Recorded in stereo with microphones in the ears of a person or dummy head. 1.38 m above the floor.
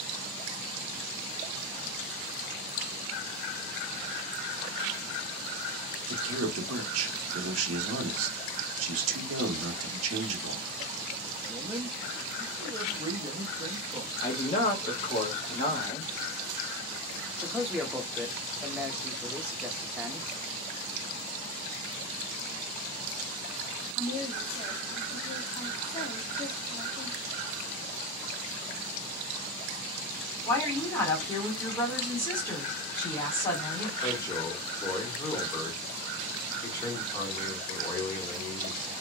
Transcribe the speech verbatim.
Take care of the birch, for though she is honest, she is too young not to be changeable. Woman, I do not, of course, deny. Suppose we are both good, and marriage equally, suggested Fanny. I'm really sorry. Why are you not up here with your brothers and sisters? She asked suddenly. Hi, Joe, Floyd, hello, Bert. Return to Conway with the oily lanes,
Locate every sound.
6.1 s a man speaking: 80° right, 0.9 m
11.4 s a man speaking: 25° right (ahead or behind), 0.6 m
14.2 s a man speaking: 30° left (ahead or behind), 1.3 m
17.4 s a man speaking: 10° right (ahead or behind), 0.6 m
24.0 s a woman speaking: 20° left (ahead or behind), 1.1 m
30.4 s a woman speaking: 10° left (ahead or behind), 1.6 m
34.0 s a man speaking: 20° left (ahead or behind), 1.4 m